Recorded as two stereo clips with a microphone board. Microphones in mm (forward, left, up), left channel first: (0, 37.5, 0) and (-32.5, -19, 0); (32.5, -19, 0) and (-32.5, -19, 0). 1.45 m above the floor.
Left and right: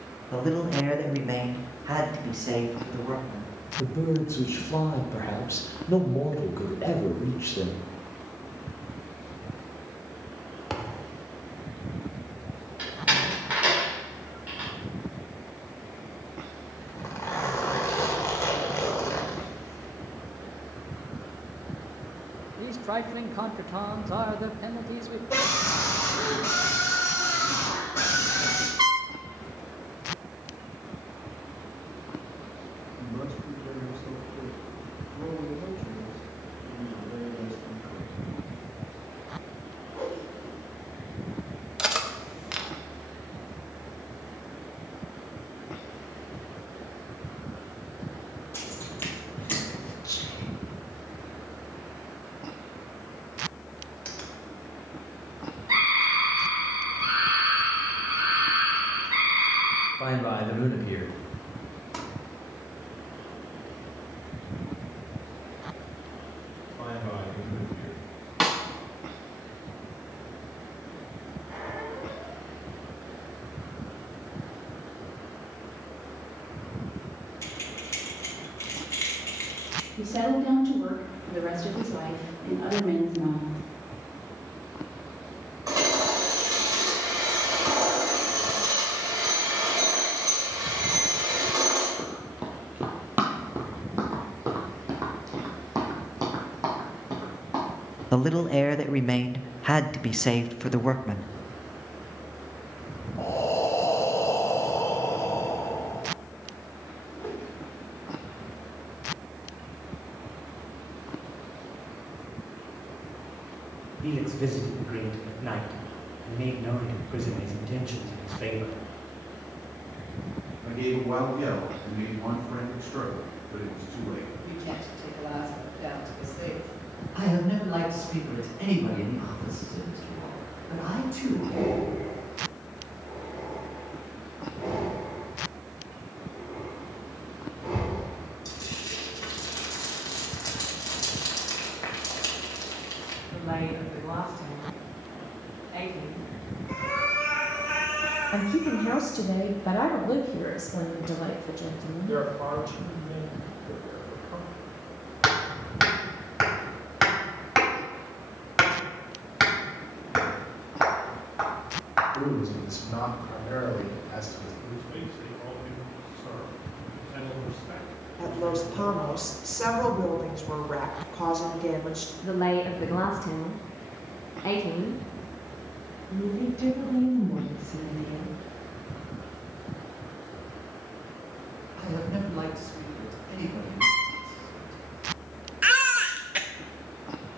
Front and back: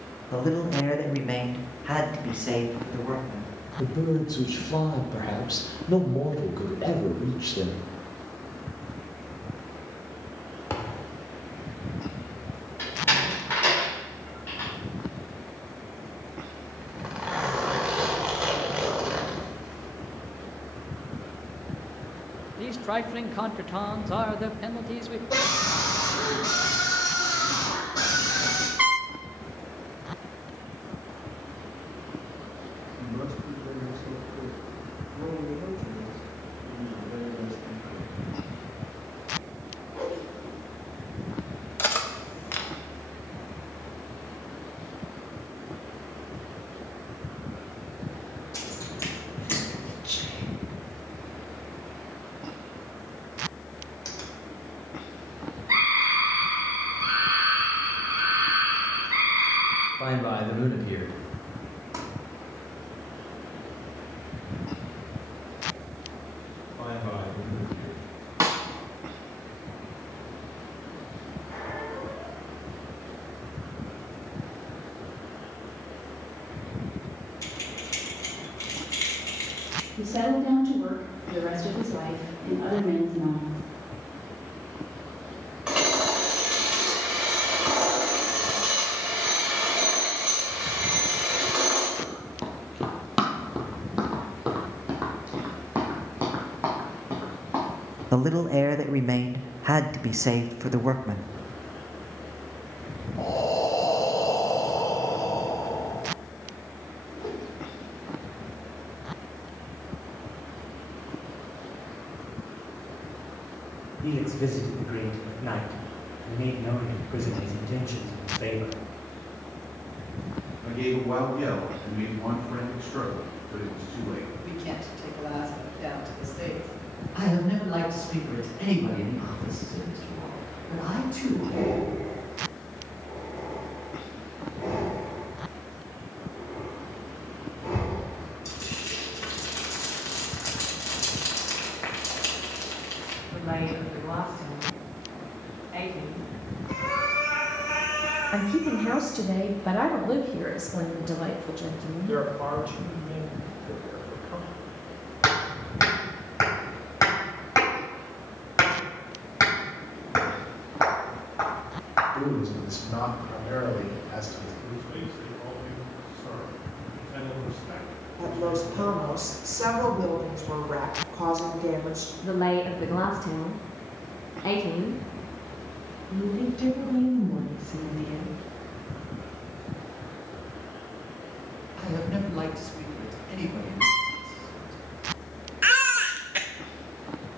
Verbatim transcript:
The little air that remained had to be saved for the workmen. The birds which fly, perhaps, no mortal could ever reach them. These trifling contretemps are the penalties we... By and by, the moon appeared. By and by, the moon appeared. He settled down to work for the rest of his life in other men's mouths. The little air that remained had to be saved for the workmen. Felix visited the grate at night and made known to Chrysippus' intentions in his favor. I gave a wild yell and made one frantic struggle, but it was too late. We can't take Elasma down to the States. I have never liked to speak for anybody in the office, said Mister Wall, but I, too... The Lady of the Glass Town, eighteen. I'm keeping house today, but I don't live here, exclaimed the delightful gentleman. There are far too many people here for comfort. Was not primarily as to the space they call you, sir, with gentle respect. At Los Palmos, several buildings were wrecked, causing damage. The Lay of the Glass Town, eighteen. You will think differently in the morning, Cynthia. I have never liked to speak with anybody in the office.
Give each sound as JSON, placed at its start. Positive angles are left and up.
{"t": 0.3, "sound": "a man speaking", "azimuth_deg": -10, "distance_m": 1.1}
{"t": 3.8, "sound": "a man speaking", "azimuth_deg": 15, "distance_m": 1.4}
{"t": 10.7, "sound": "a thud", "azimuth_deg": -30, "distance_m": 1.1}
{"t": 12.8, "sound": "a door slam", "azimuth_deg": -50, "distance_m": 4.0}
{"t": 16.8, "sound": "a zipper", "azimuth_deg": 105, "distance_m": 1.5}
{"t": 22.6, "sound": "a man speaking", "azimuth_deg": -90, "distance_m": 0.6}
{"t": 25.3, "sound": "a scream", "azimuth_deg": 10, "distance_m": 1.7}
{"t": 28.8, "sound": "a trumpet", "azimuth_deg": -115, "distance_m": 0.6}
{"t": 33.0, "sound": "a man speaking", "azimuth_deg": -175, "distance_m": 2.0}
{"t": 39.9, "sound": "a whoosh", "azimuth_deg": -70, "distance_m": 3.5}
{"t": 41.8, "sound": "cutlery clinking", "azimuth_deg": -45, "distance_m": 0.8}
{"t": 48.5, "sound": "footsteps", "azimuth_deg": 15, "distance_m": 2.5}
{"t": 50.0, "sound": "whispering", "azimuth_deg": 50, "distance_m": 1.6}
{"t": 54.0, "sound": "a finger snap", "azimuth_deg": -10, "distance_m": 1.9}
{"t": 55.7, "sound": "a scream", "azimuth_deg": -145, "distance_m": 3.0}
{"t": 60.0, "sound": "a man speaking", "azimuth_deg": 20, "distance_m": 1.3}
{"t": 61.9, "sound": "crumpling", "azimuth_deg": 155, "distance_m": 1.5}
{"t": 66.8, "sound": "a man speaking", "azimuth_deg": -15, "distance_m": 3.0}
{"t": 68.4, "sound": "a snare drum", "azimuth_deg": 155, "distance_m": 1.4}
{"t": 71.5, "sound": "a squeak", "azimuth_deg": -55, "distance_m": 5.0}
{"t": 77.4, "sound": "keys jangling", "azimuth_deg": 25, "distance_m": 1.3}
{"t": 80.0, "sound": "a woman speaking", "azimuth_deg": -135, "distance_m": 2.5}
{"t": 85.7, "sound": "hammering", "azimuth_deg": -105, "distance_m": 2.5}
{"t": 92.0, "sound": "running footsteps", "azimuth_deg": -50, "distance_m": 1.5}
{"t": 98.1, "sound": "a man speaking", "azimuth_deg": 145, "distance_m": 0.5}
{"t": 103.2, "sound": "breathing", "azimuth_deg": 20, "distance_m": 0.5}
{"t": 107.2, "sound": "a whoosh", "azimuth_deg": 5, "distance_m": 1.0}
{"t": 114.0, "sound": "a man speaking", "azimuth_deg": -40, "distance_m": 2.5}
{"t": 120.6, "sound": "a man speaking", "azimuth_deg": -70, "distance_m": 3.0}
{"t": 124.4, "sound": "a woman speaking", "azimuth_deg": -90, "distance_m": 3.5}
{"t": 127.2, "sound": "a man speaking", "azimuth_deg": -65, "distance_m": 4.5}
{"t": 131.5, "sound": "breathing", "azimuth_deg": -40, "distance_m": 5.0}
{"t": 138.4, "sound": "frying", "azimuth_deg": 40, "distance_m": 1.9}
{"t": 143.3, "sound": "a woman speaking", "azimuth_deg": -120, "distance_m": 4.0}
{"t": 146.7, "sound": "a cat meowing", "azimuth_deg": 0, "distance_m": 3.0}
{"t": 148.3, "sound": "a woman speaking", "azimuth_deg": 75, "distance_m": 0.8}
{"t": 152.1, "sound": "a man speaking", "azimuth_deg": -110, "distance_m": 2.0}
{"t": 155.2, "sound": "hammering", "azimuth_deg": -30, "distance_m": 4.5}
{"t": 162.1, "sound": "a man speaking", "azimuth_deg": 25, "distance_m": 2.5}
{"t": 164.6, "sound": "a man speaking", "azimuth_deg": -65, "distance_m": 3.0}
{"t": 168.2, "sound": "a woman speaking", "azimuth_deg": 150, "distance_m": 1.6}
{"t": 172.2, "sound": "a woman speaking", "azimuth_deg": 25, "distance_m": 0.8}
{"t": 176.1, "sound": "a woman speaking", "azimuth_deg": -75, "distance_m": 3.5}
{"t": 181.8, "sound": "a man speaking", "azimuth_deg": -85, "distance_m": 2.5}
{"t": 183.8, "sound": "a trumpet", "azimuth_deg": -60, "distance_m": 4.5}
{"t": 185.6, "sound": "a baby crying", "azimuth_deg": -160, "distance_m": 0.6}